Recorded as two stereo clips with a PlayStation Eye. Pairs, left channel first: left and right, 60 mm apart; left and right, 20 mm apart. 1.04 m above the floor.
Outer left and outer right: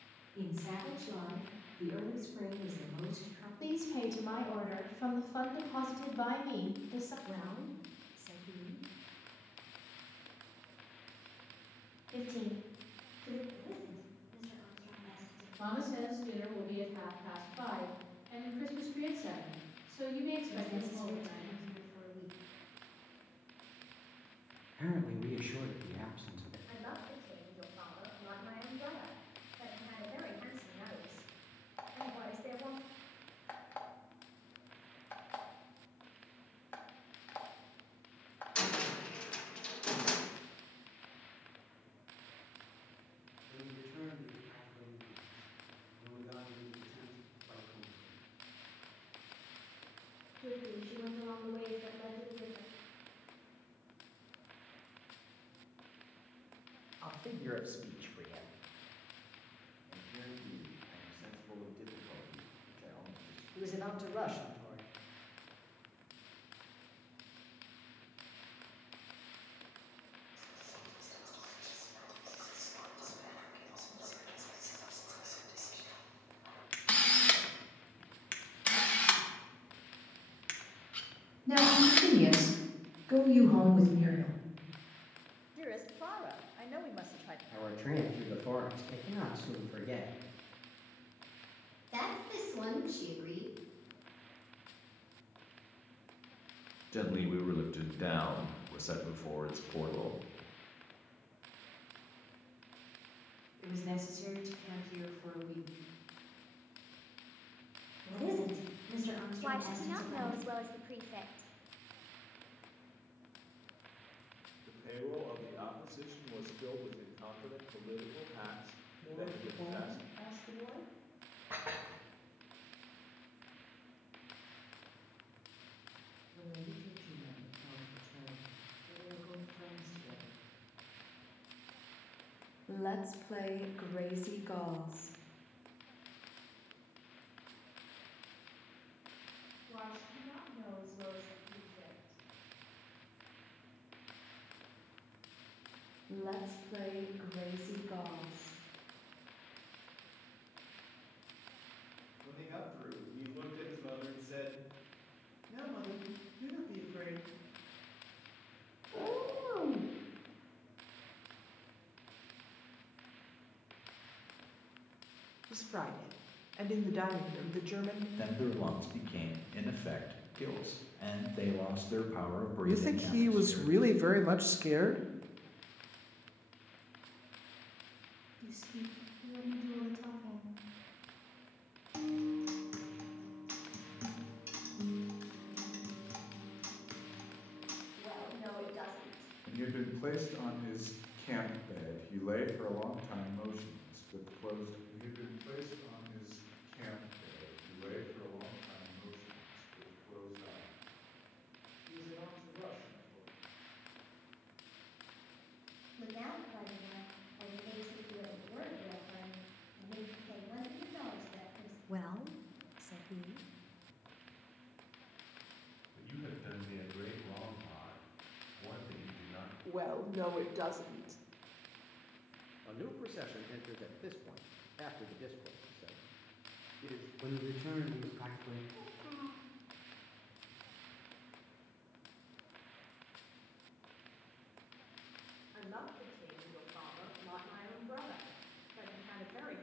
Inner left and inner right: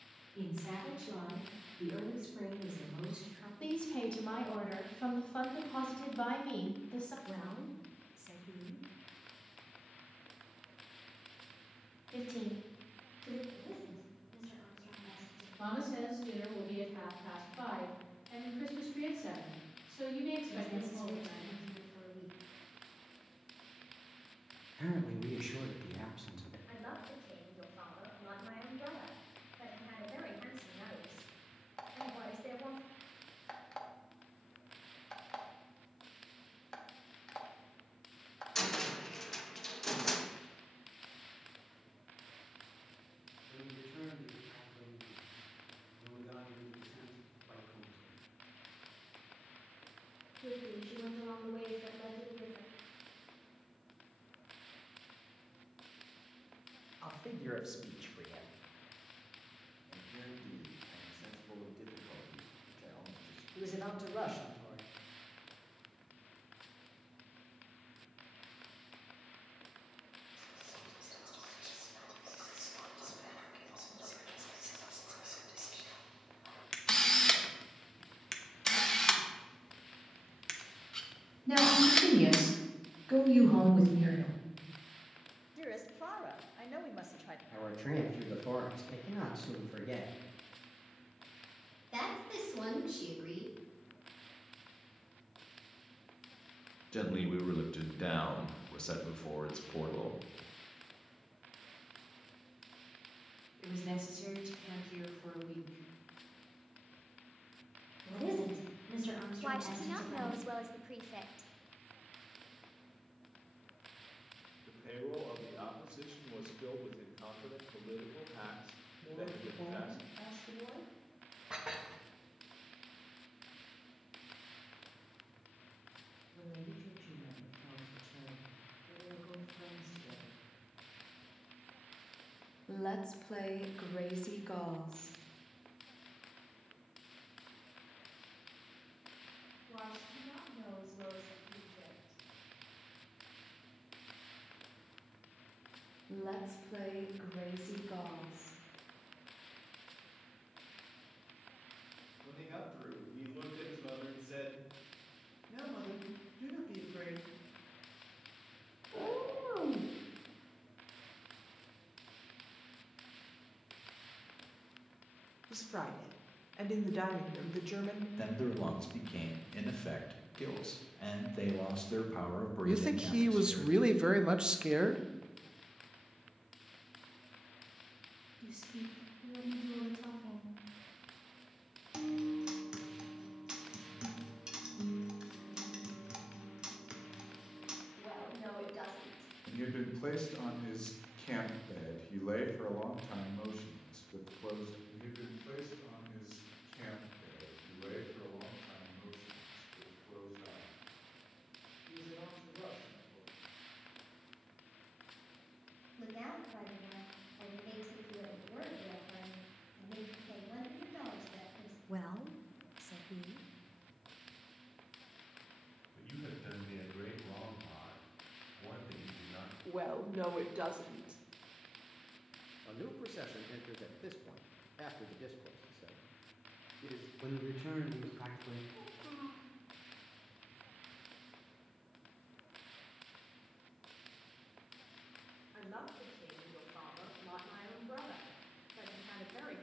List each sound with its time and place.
0.3 s a woman speaking: 80° right, 3 m; by 3.5 s 60° right (ahead or behind), 1.6 m
3.6 s a woman speaking: 80° left, 1.3 m
7.2 s a woman speaking: 45° right (ahead or behind), 1.5 m
12.1 s a woman speaking: 25° right (ahead or behind), 3 m
13.5 s a woman speaking: centre (ahead or behind), 2.5 m
15.6 s a woman speaking: 60° right (ahead or behind), 3 m
20.5 s a woman speaking: 50° right (ahead or behind), 3 m
24.8 s a man speaking: 25° right (ahead or behind), 1.0 m
26.7 s a man speaking: 70° right (ahead or behind), 3 m
31.8 s an alarm clock: 35° left (ahead or behind), 0.8 m
38.5 s a cupboard door: 20° left (ahead or behind), 0.6 m
43.5 s a man speaking: 70° right (ahead or behind), 3.5 m
50.4 s a woman speaking: 40° right (ahead or behind), 1.3 m
57.0 s a man speaking: 30° right (ahead or behind), 1.0 m
59.9 s a man speaking: 20° right (ahead or behind), 1.5 m
63.5 s a man speaking: 5° right (ahead or behind), 1.5 m
70.4 s whispering: 60° right (ahead or behind), 2.5 m
76.7 s a camera shutter: 25° left (ahead or behind), 0.7 m
81.5 s a woman speaking: 80° right, 3 m
85.6 s a woman speaking: 20° right (ahead or behind), 0.6 m
87.5 s a man speaking: 5° left (ahead or behind), 1.0 m
91.9 s a woman speaking: 50° right (ahead or behind), 2.5 m
96.9 s a man speaking: 45° left (ahead or behind), 0.9 m
103.6 s a woman speaking: 75° right (ahead or behind), 2.5 m
108.0 s a woman speaking: 70° right (ahead or behind), 3 m
109.4 s a woman speaking: 35° right (ahead or behind), 0.5 m
114.7 s a man speaking: 60° right (ahead or behind), 1.1 m
119.0 s a woman speaking: 45° left (ahead or behind), 1.2 m
121.5 s dishes clattering: 40° right (ahead or behind), 0.7 m
126.3 s a woman speaking: 25° right (ahead or behind), 3 m
132.7 s a woman speaking: 40° left (ahead or behind), 0.8 m
139.7 s a woman speaking: 30° right (ahead or behind), 1.6 m
146.1 s a woman speaking: 50° right (ahead or behind), 1.0 m
152.2 s a man speaking: 65° right (ahead or behind), 1.9 m
158.9 s a cat meowing: 20° right (ahead or behind), 0.9 m
165.5 s a woman speaking: 20° right (ahead or behind), 0.7 m
168.2 s a man speaking: 35° left (ahead or behind), 1.0 m
172.7 s a man speaking: 50° right (ahead or behind), 0.5 m
178.4 s a woman speaking: 60° right (ahead or behind), 1.5 m
181.9 s a guitar: 45° right (ahead or behind), 0.8 m
188.0 s a woman speaking: 15° left (ahead or behind), 2.5 m
189.5 s a man speaking: 40° left (ahead or behind), 1.0 m
194.9 s a man speaking: 20° right (ahead or behind), 3.5 m
201.9 s a man speaking: 65° right (ahead or behind), 3 m
206.0 s a woman speaking: 40° right (ahead or behind), 3 m
211.9 s a woman speaking: 10° right (ahead or behind), 0.6 m
215.9 s a man speaking: 50° left (ahead or behind), 2.5 m
219.7 s a woman speaking: 80° right, 0.7 m
222.7 s a man speaking: 20° right (ahead or behind), 0.5 m
227.2 s a man speaking: 65° right (ahead or behind), 0.7 m
228.7 s a child speaking: 10° right (ahead or behind), 1.4 m
235.5 s a man speaking: 45° right (ahead or behind), 1.6 m